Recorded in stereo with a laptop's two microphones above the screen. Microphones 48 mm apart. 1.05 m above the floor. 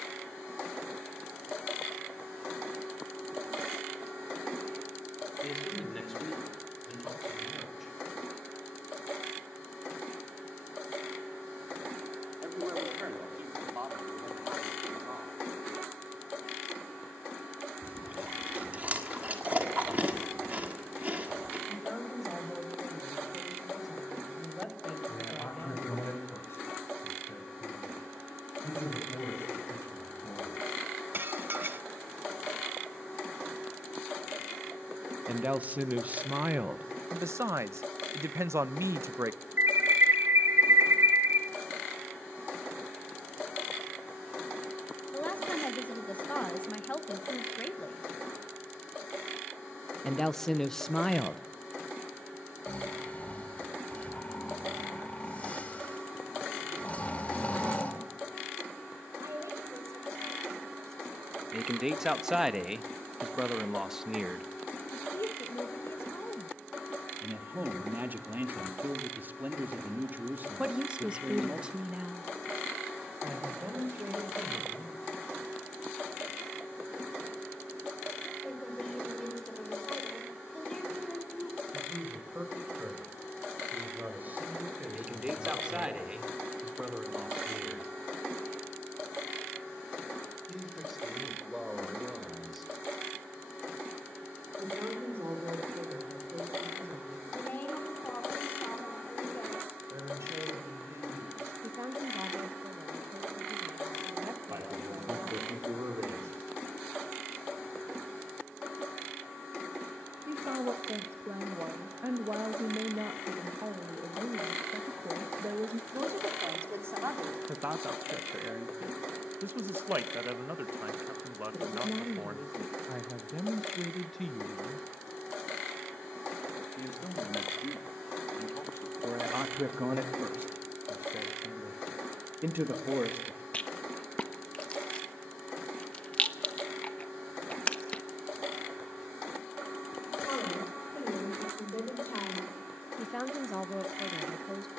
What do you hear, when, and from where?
5.4 s a man speaking: 15° left (ahead or behind), 3 m; by 7.9 s 5° right (ahead or behind), 5.5 m
12.4 s a man speaking: 40° right (ahead or behind), 3.5 m
17.8 s chewing: 35° right (ahead or behind), 1.6 m
21.7 s a woman speaking: 5° right (ahead or behind), 5 m
25.1 s a man speaking: 60° left (ahead or behind), 6 m
31.1 s dishes clattering: 45° right (ahead or behind), 0.5 m
35.3 s a woman speaking: 35° right (ahead or behind), 0.9 m
37.1 s a man speaking: 65° right (ahead or behind), 0.5 m
39.6 s an alarm: 65° right (ahead or behind), 2 m
45.1 s a woman speaking: 30° left (ahead or behind), 1.1 m
50.0 s a woman speaking: 10° left (ahead or behind), 0.6 m
52.7 s snoring: 30° left (ahead or behind), 2.5 m
59.2 s a woman speaking: 85° right, 4 m
61.5 s a man speaking: 10° right (ahead or behind), 0.9 m
64.9 s a woman speaking: 60° left (ahead or behind), 1.4 m
67.2 s a man speaking: 40° right (ahead or behind), 1.9 m
70.6 s a woman speaking: 20° right (ahead or behind), 0.9 m
73.2 s a man speaking: 45° right (ahead or behind), 4 m
78.4 s a woman speaking: 10° left (ahead or behind), 4 m
81.7 s a man speaking: 35° right (ahead or behind), 5.5 m
84.9 s a man speaking: 20° right (ahead or behind), 3 m
90.5 s a man speaking: centre (ahead or behind), 5 m
94.6 s a woman speaking: 60° right (ahead or behind), 3 m
97.3 s a woman speaking: 40° left (ahead or behind), 3.5 m
99.9 s a woman speaking: 75° right (ahead or behind), 5 m
101.6 s a woman speaking: 65° right (ahead or behind), 1.4 m
104.5 s a man speaking: 80° right, 3 m
110.3 s a woman speaking: 65° right (ahead or behind), 1.5 m
115.9 s a woman speaking: 60° right (ahead or behind), 2.5 m
117.5 s a man speaking: 45° right (ahead or behind), 1.2 m
119.4 s a man speaking: 50° right (ahead or behind), 0.7 m
121.5 s a woman speaking: centre (ahead or behind), 1.5 m
122.9 s a man speaking: 5° left (ahead or behind), 0.9 m
126.8 s a man speaking: 60° left (ahead or behind), 1.8 m
129.0 s a man speaking: 45° right (ahead or behind), 1.7 m
133.5 s a rattle: 25° left (ahead or behind), 1.2 m
140.2 s a woman speaking: 50° left (ahead or behind), 4.5 m
143.0 s a woman speaking: 10° left (ahead or behind), 0.7 m